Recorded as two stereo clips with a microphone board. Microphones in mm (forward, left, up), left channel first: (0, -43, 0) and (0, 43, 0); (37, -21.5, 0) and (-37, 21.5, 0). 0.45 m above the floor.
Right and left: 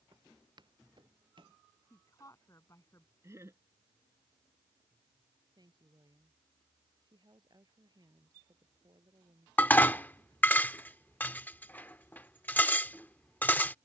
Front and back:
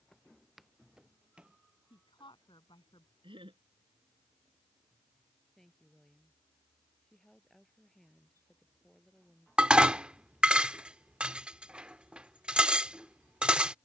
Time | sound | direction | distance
0.1 | footsteps | 55° left | ?
1.9 | a woman speaking | 40° right | ?
3.2 | laughter | 145° left | ?
5.6 | a woman speaking | 55° left | ?
9.6 | dishes clattering | 140° right | ?